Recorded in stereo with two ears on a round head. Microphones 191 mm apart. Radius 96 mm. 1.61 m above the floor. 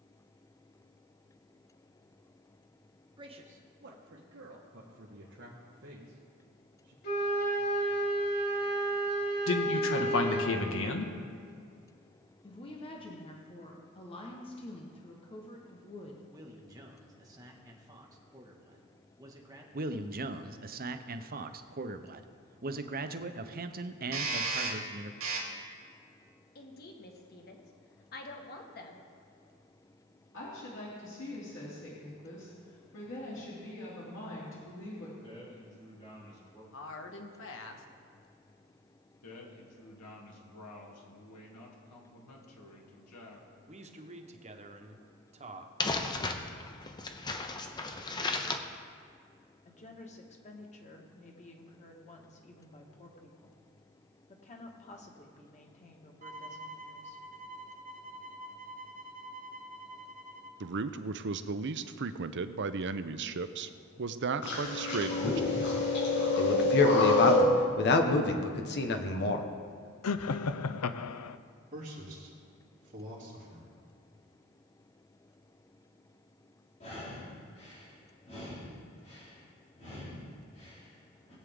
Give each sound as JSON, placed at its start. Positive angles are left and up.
{"t": 3.2, "sound": "a man speaking", "side_deg": -20, "distance_m": 1.1}
{"t": 4.7, "sound": "a man speaking", "side_deg": -55, "distance_m": 1.8}
{"t": 7.0, "sound": "a flute", "side_deg": 50, "distance_m": 2.5}
{"t": 9.5, "sound": "a man speaking", "side_deg": 65, "distance_m": 1.5}
{"t": 12.4, "sound": "a woman speaking", "side_deg": 25, "distance_m": 1.1}
{"t": 16.3, "sound": "a man speaking", "side_deg": -15, "distance_m": 1.7}
{"t": 19.7, "sound": "a man speaking", "side_deg": -45, "distance_m": 0.7}
{"t": 24.1, "sound": "a doorbell", "side_deg": -65, "distance_m": 2.5}
{"t": 26.6, "sound": "a woman speaking", "side_deg": 45, "distance_m": 1.6}
{"t": 30.3, "sound": "a woman speaking", "side_deg": 60, "distance_m": 3.0}
{"t": 35.2, "sound": "a man speaking", "side_deg": 20, "distance_m": 5.5}
{"t": 36.7, "sound": "a woman speaking", "side_deg": 65, "distance_m": 1.5}
{"t": 39.2, "sound": "a man speaking", "side_deg": 85, "distance_m": 2.5}
{"t": 43.7, "sound": "a man speaking", "side_deg": -35, "distance_m": 1.0}
{"t": 45.8, "sound": "crumpling", "side_deg": 20, "distance_m": 0.8}
{"t": 49.6, "sound": "a woman speaking", "side_deg": 35, "distance_m": 1.6}
{"t": 56.2, "sound": "a violin", "side_deg": -40, "distance_m": 0.9}
{"t": 60.6, "sound": "a man speaking", "side_deg": -55, "distance_m": 0.6}
{"t": 64.4, "sound": "chewing", "side_deg": 55, "distance_m": 4.5}
{"t": 66.4, "sound": "a man speaking", "side_deg": 55, "distance_m": 1.3}
{"t": 70.0, "sound": "laughter", "side_deg": 80, "distance_m": 0.6}
{"t": 71.7, "sound": "a man speaking", "side_deg": -35, "distance_m": 3.0}
{"t": 76.8, "sound": "breathing", "side_deg": 35, "distance_m": 4.5}